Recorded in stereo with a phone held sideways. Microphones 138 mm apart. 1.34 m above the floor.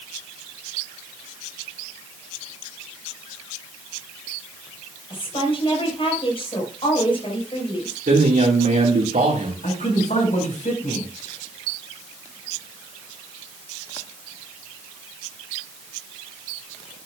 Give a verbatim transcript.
A sponge in every package, so always ready for use. Then the young man bethought him, I couldn't find one to fit me.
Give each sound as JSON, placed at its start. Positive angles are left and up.
{"t": 5.1, "sound": "a woman speaking", "side_deg": 45, "distance_m": 5.0}
{"t": 8.1, "sound": "a man speaking", "side_deg": -80, "distance_m": 2.5}
{"t": 9.6, "sound": "a man speaking", "side_deg": 70, "distance_m": 5.5}